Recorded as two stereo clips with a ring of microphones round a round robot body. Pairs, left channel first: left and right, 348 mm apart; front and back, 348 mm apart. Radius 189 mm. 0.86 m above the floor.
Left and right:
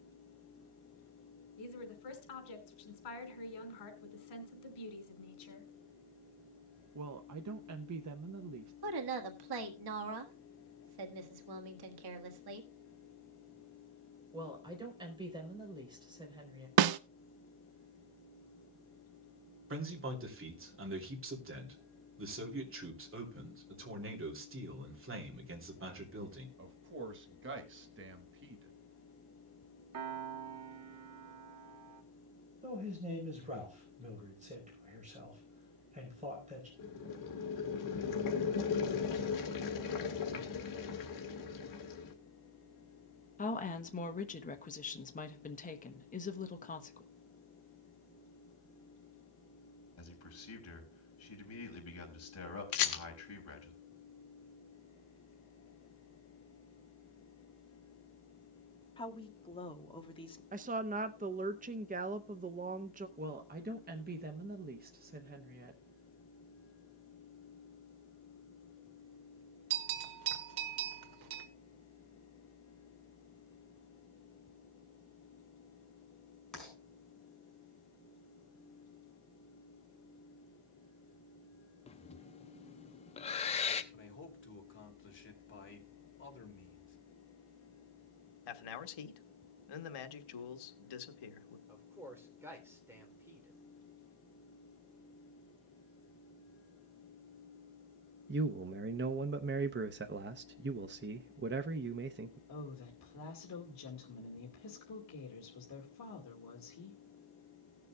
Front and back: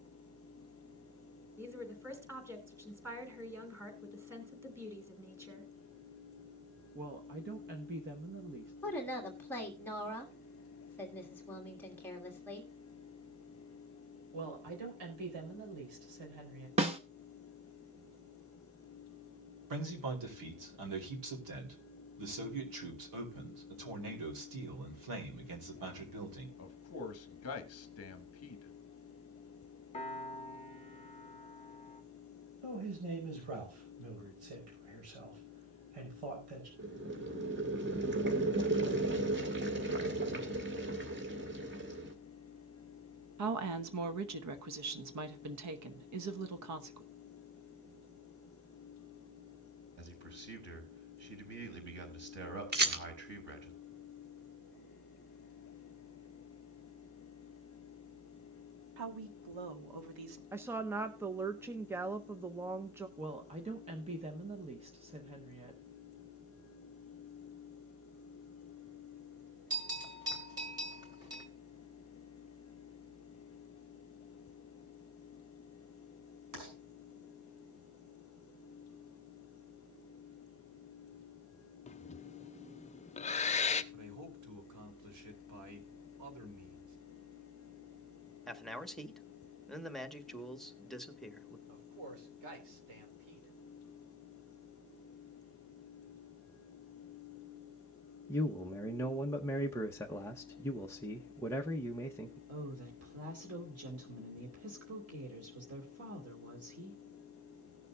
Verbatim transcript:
These were the first objects which inspired her young heart with a sense of the beauties of nature. Well, I don't envy them in the least. Put another plate, Nora, said Missus Wilmington carelessly. Well, I don't envy them in the least, said Henriette. Frenzied by defeat and their heaps of dead, the Soviet troops opened a tornado of steel and flame against the battered building. Of course, Geist stampede. Oh, his name is Ralph, Mildred said to herself, and thought that how Anne's more rigid requisitions might have been taken is of little consequence. As he perceived her, she had immediately begun to stare up from the high tree branches. How we glow over these. I saw not the lurching gallop of the long jump. Well, I don't envy them in the least, said Henriette. I hope to accomplish it by other means. Half an hour's heat, and then the magic jewels disappear. Of course, Geist stampede. You will marry no one but Mary Bruce at last. You will see, whatever you may think. Oh, that placid old gentleman in the Episcopal gaiters was their father, was he?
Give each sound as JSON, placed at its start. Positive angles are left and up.
{"t": 1.6, "sound": "a woman speaking", "azimuth_deg": 95, "distance_m": 3.5}
{"t": 7.0, "sound": "a woman speaking", "azimuth_deg": -120, "distance_m": 0.7}
{"t": 8.8, "sound": "a woman speaking", "azimuth_deg": -85, "distance_m": 1.6}
{"t": 14.3, "sound": "a woman speaking", "azimuth_deg": -165, "distance_m": 4.0}
{"t": 16.8, "sound": "a snare drum", "azimuth_deg": -105, "distance_m": 0.6}
{"t": 19.7, "sound": "a man speaking", "azimuth_deg": -145, "distance_m": 2.5}
{"t": 26.6, "sound": "a man speaking", "azimuth_deg": -40, "distance_m": 1.2}
{"t": 29.9, "sound": "a piano", "azimuth_deg": -70, "distance_m": 1.2}
{"t": 32.6, "sound": "a man speaking", "azimuth_deg": -160, "distance_m": 5.0}
{"t": 36.8, "sound": "boiling", "azimuth_deg": 120, "distance_m": 2.0}
{"t": 43.4, "sound": "a woman speaking", "azimuth_deg": 155, "distance_m": 1.1}
{"t": 50.0, "sound": "a man speaking", "azimuth_deg": 140, "distance_m": 5.0}
{"t": 52.7, "sound": "a rattle", "azimuth_deg": 115, "distance_m": 1.8}
{"t": 59.0, "sound": "a woman speaking", "azimuth_deg": 165, "distance_m": 1.6}
{"t": 60.5, "sound": "a woman speaking", "azimuth_deg": -105, "distance_m": 0.5}
{"t": 63.2, "sound": "a woman speaking", "azimuth_deg": -125, "distance_m": 0.9}
{"t": 69.7, "sound": "a bell", "azimuth_deg": -100, "distance_m": 1.5}
{"t": 76.5, "sound": "writing", "azimuth_deg": 180, "distance_m": 6.5}
{"t": 81.9, "sound": "breathing", "azimuth_deg": 40, "distance_m": 0.6}
{"t": 83.9, "sound": "a man speaking", "azimuth_deg": 145, "distance_m": 2.5}
{"t": 88.5, "sound": "a man speaking", "azimuth_deg": 90, "distance_m": 1.2}
{"t": 91.7, "sound": "a man speaking", "azimuth_deg": -175, "distance_m": 3.0}
{"t": 98.3, "sound": "a man speaking", "azimuth_deg": -75, "distance_m": 0.6}
{"t": 102.5, "sound": "a woman speaking", "azimuth_deg": 130, "distance_m": 2.0}